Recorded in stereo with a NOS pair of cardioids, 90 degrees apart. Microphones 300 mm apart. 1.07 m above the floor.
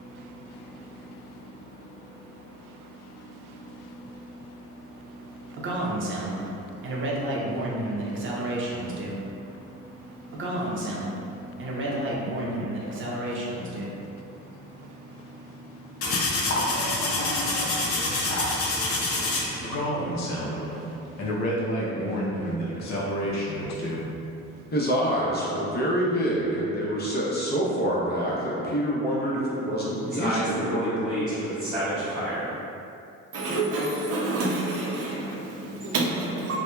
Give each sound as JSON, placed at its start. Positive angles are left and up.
{"t": 5.6, "sound": "a man speaking", "azimuth_deg": -45, "distance_m": 0.6}
{"t": 10.3, "sound": "a man speaking", "azimuth_deg": -45, "distance_m": 0.6}
{"t": 16.0, "sound": "cutlery clinking", "azimuth_deg": 50, "distance_m": 0.5}
{"t": 19.6, "sound": "a man speaking", "azimuth_deg": 65, "distance_m": 0.6}
{"t": 24.7, "sound": "a man speaking", "azimuth_deg": 30, "distance_m": 0.7}
{"t": 30.1, "sound": "a man speaking", "azimuth_deg": -15, "distance_m": 1.1}
{"t": 33.3, "sound": "a sliding door", "azimuth_deg": -55, "distance_m": 0.5}